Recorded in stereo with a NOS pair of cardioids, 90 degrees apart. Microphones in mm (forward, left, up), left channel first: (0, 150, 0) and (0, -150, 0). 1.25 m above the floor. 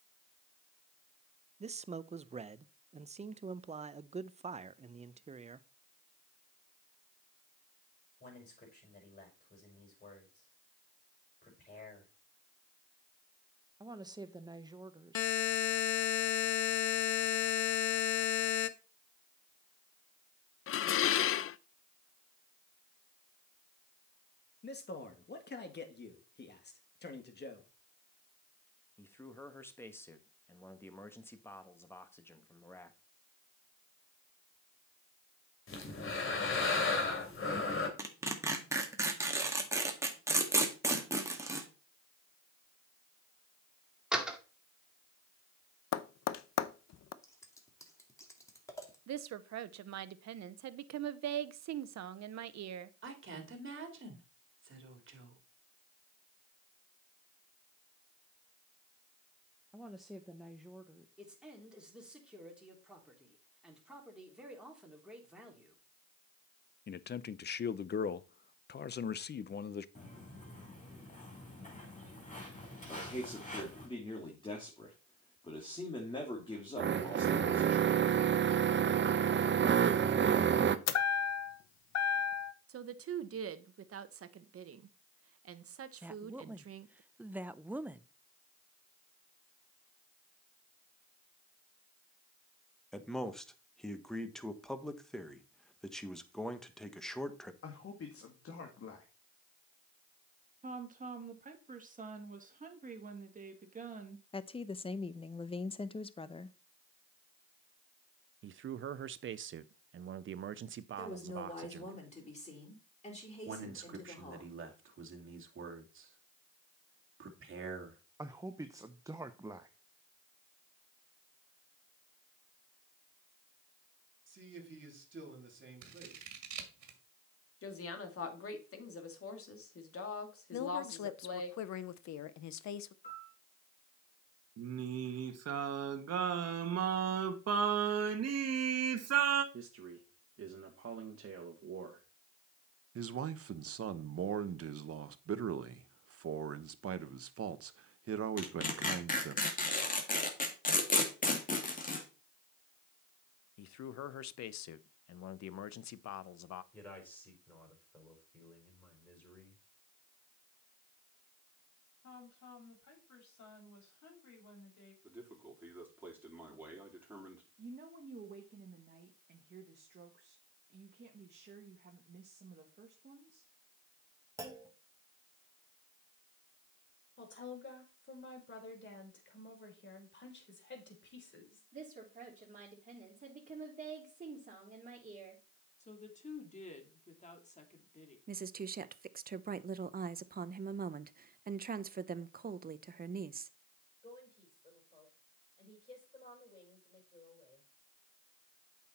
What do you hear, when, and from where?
1.6 s a man speaking: 20° right, 0.5 m
8.2 s a man speaking: 30° left, 5 m
13.8 s a woman speaking: 15° right, 1.2 m
15.2 s a buzzer: 70° left, 0.7 m
20.7 s dishes clattering: 50° left, 0.5 m
24.6 s a man speaking: 35° left, 2.5 m
29.0 s a man speaking: 10° left, 1.4 m
35.7 s breathing: 45° left, 2.5 m
38.0 s tearing paper: 10° right, 1.9 m
44.1 s a door slam: straight ahead, 2 m
45.9 s tapping: 65° left, 0.7 m
47.2 s scissors: 10° left, 2 m
49.1 s a woman speaking: 65° right, 0.9 m
53.0 s a woman speaking: 40° right, 3 m
59.7 s a woman speaking: straight ahead, 1.0 m
61.2 s a man speaking: 5° right, 3.5 m
66.9 s a man speaking: 35° left, 0.6 m
70.0 s footsteps: 25° left, 5.5 m
72.9 s a man speaking: 15° left, 2.5 m
76.8 s a drill: 40° right, 0.7 m
80.9 s a chime: 65° left, 0.9 m
82.7 s a woman speaking: 50° right, 1.1 m
86.0 s a woman speaking: 5° right, 0.6 m
92.9 s a man speaking: straight ahead, 1.3 m
97.6 s a man speaking: 50° left, 1.9 m
100.6 s a woman speaking: 25° right, 2.5 m
104.3 s a woman speaking: 20° left, 0.8 m
108.4 s a man speaking: 45° right, 0.5 m
111.0 s a woman speaking: 25° left, 5 m
113.5 s a man speaking: 40° right, 2.5 m
118.2 s a man speaking: 10° right, 0.8 m
124.3 s a man speaking: 40° right, 3.5 m
125.8 s scissors: 65° right, 2 m
127.6 s a woman speaking: 50° left, 2.5 m
130.5 s a woman speaking: 65° left, 0.8 m
133.0 s a piano: 25° left, 4.5 m
134.6 s singing: 55° right, 1.2 m
139.5 s a man speaking: 50° right, 1.5 m
142.9 s a man speaking: 50° right, 1.0 m
148.4 s tearing paper: 25° left, 2.5 m
153.6 s a man speaking: 65° left, 0.7 m
156.7 s a man speaking: 5° left, 4.5 m
162.0 s a woman speaking: 65° left, 4 m
165.0 s a man speaking: 5° right, 4 m
167.6 s a woman speaking: 35° right, 1.7 m
174.4 s a clunk: 10° right, 1.6 m
177.2 s a woman speaking: 40° left, 4 m
181.7 s a woman speaking: 25° right, 3.5 m
185.8 s a woman speaking: 25° left, 2.5 m
188.3 s a woman speaking: 30° right, 0.7 m
194.0 s a woman speaking: 20° left, 5 m